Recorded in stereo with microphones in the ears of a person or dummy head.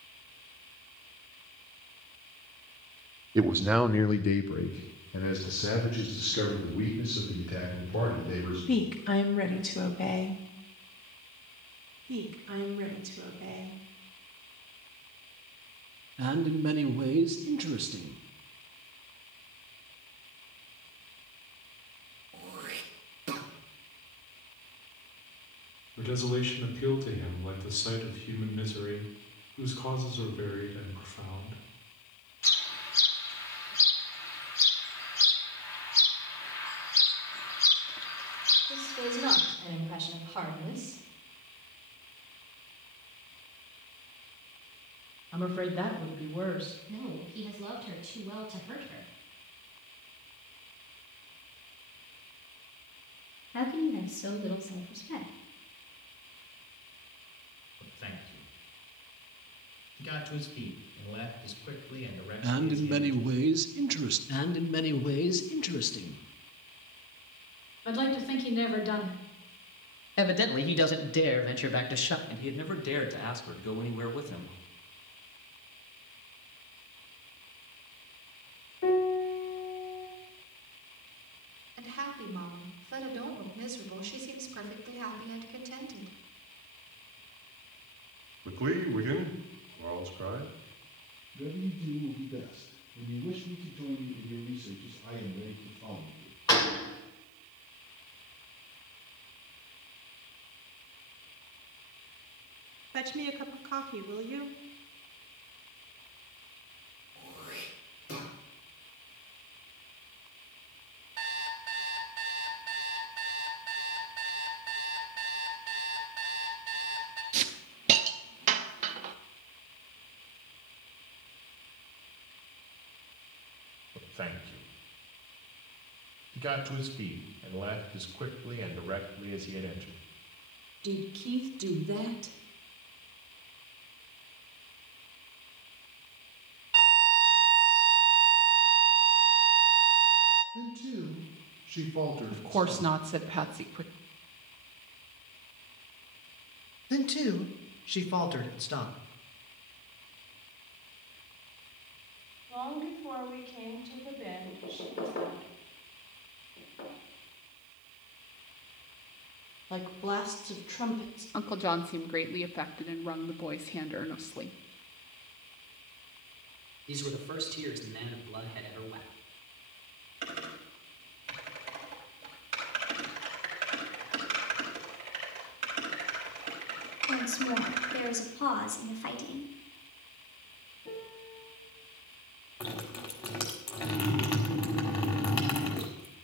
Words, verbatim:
It was now nearly daybreak, and as the savages discovered the weakness of the attacking party, they were... Speak, I am ready to obey. Speak, I am ready to obey. And in many ways, interesting. Her desolation appealed to him like the sight of human misery, whose causes are varied and profound. This was not an impression of hardness. I'm afraid that would be worse. No, he has loved her too well to hurt her. How can you have so little self-respect? Thank you. He got to his feet and left as quickly and directly as And in many ways, interest. And in many ways, interesting. I'd like to think he never done it. Evidently, he doesn't dare venture back to shut, and he had never dared to ask her to go anywhere with him. And happy, Mama. Fleda don't look miserable. She seems perfectly happy and contented. Quickly, Wigan, Quarles cried. Whatever you do will be best. When you wish me to join you in your researches, I am ready to follow you. Fetch me a cup of coffee, will you? Thank you. He got to his feet and left as quickly and directly as he had entered. Did Keith do that? And two, she faltered. Of course not, said Patsy quickly. Then two, she faltered and stopped. Long before we came to the bench, she said. Like blasts of trumpets. Uncle John seemed greatly affected and wrung the boy's hand earnestly. These were the first tears the man of blood had ever wept. Once more, there is a pause in the fighting.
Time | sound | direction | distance
3.4 | a man speaking | 25° right (ahead or behind) | 0.8 m
8.7 | a woman speaking | 40° left (ahead or behind) | 1.1 m
12.1 | a woman speaking | 50° right (ahead or behind) | 2.5 m
16.2 | a man speaking | 55° right (ahead or behind) | 0.8 m
22.3 | throat clearing | 40° right (ahead or behind) | 1.1 m
26.0 | a man speaking | 85° left | 4.5 m
32.4 | a bird | 15° left (ahead or behind) | 1.0 m
38.7 | a woman speaking | 15° right (ahead or behind) | 4 m
45.3 | a woman speaking | 10° left (ahead or behind) | 1.9 m
46.9 | a woman speaking | 5° right (ahead or behind) | 6.5 m
53.5 | a woman speaking | 50° left (ahead or behind) | 3 m
57.8 | a man speaking | 60° left (ahead or behind) | 4 m
62.4 | a man speaking | 65° right (ahead or behind) | 0.8 m
64.3 | a man speaking | 40° left (ahead or behind) | 0.9 m
67.8 | a woman speaking | 65° left (ahead or behind) | 4.5 m
70.2 | a man speaking | 60° left (ahead or behind) | 1.3 m
72.3 | a man speaking | 70° left (ahead or behind) | 1.8 m
78.8 | a piano | 70° left (ahead or behind) | 5 m
81.8 | a woman speaking | 65° right (ahead or behind) | 2.5 m
88.5 | a man speaking | 70° right (ahead or behind) | 1.6 m
91.3 | a man speaking | 5° right (ahead or behind) | 6.5 m
96.5 | a gunshot | 20° left (ahead or behind) | 2.0 m
102.9 | a woman speaking | 55° right (ahead or behind) | 1.7 m
107.2 | throat clearing | 50° left (ahead or behind) | 5 m
111.2 | an alarm clock | 50° right (ahead or behind) | 3.5 m
117.3 | a hiss | 40° right (ahead or behind) | 0.7 m
124.0 | a man speaking | 25° right (ahead or behind) | 1.5 m
130.8 | a woman speaking | 75° right (ahead or behind) | 1.7 m
136.7 | a violin | 60° right (ahead or behind) | 0.5 m
140.5 | a man speaking | 50° right (ahead or behind) | 2 m
142.3 | a woman speaking | 30° right (ahead or behind) | 0.9 m
146.9 | a man speaking | 65° left (ahead or behind) | 1.5 m
152.5 | a woman speaking | centre (ahead or behind) | 6.5 m
154.4 | knocking | 50° left (ahead or behind) | 4 m
159.7 | a woman speaking | 30° left (ahead or behind) | 2 m
161.3 | a woman speaking | 15° left (ahead or behind) | 0.8 m
166.9 | a man speaking | 50° right (ahead or behind) | 3.5 m
170.2 | typing on a keyboard | 35° right (ahead or behind) | 3.5 m
177.1 | a woman speaking | 55° left (ahead or behind) | 1.5 m
180.8 | a piano | 30° left (ahead or behind) | 1.9 m
182.6 | dripping | 20° left (ahead or behind) | 1.7 m